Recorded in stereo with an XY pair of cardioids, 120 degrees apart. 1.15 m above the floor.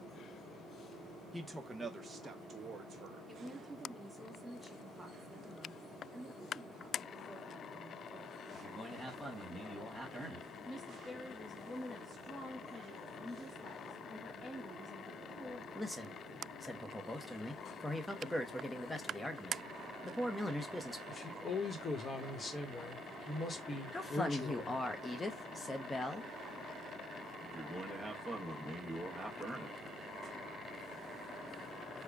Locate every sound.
1.3 s a man speaking: 5° right, 0.7 m; by 3.3 s 50° right, 1.4 m
3.3 s a woman speaking: 10° right, 1.3 m
8.5 s a man speaking: 5° right, 1.8 m
10.7 s a woman speaking: 25° left, 1.3 m
15.8 s a man speaking: 5° left, 0.8 m
21.1 s a man speaking: 35° left, 1.0 m
23.9 s a woman speaking: 20° left, 0.7 m
27.4 s a man speaking: 15° right, 1.0 m